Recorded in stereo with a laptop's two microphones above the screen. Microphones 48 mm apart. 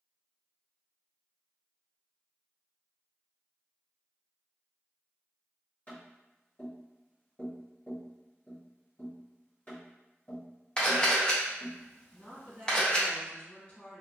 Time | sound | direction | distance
5.9 | tapping | 35° left (ahead or behind) | 1.2 m
10.8 | a camera shutter | 20° left (ahead or behind) | 0.8 m
12.1 | a woman speaking | 30° left (ahead or behind) | 1.5 m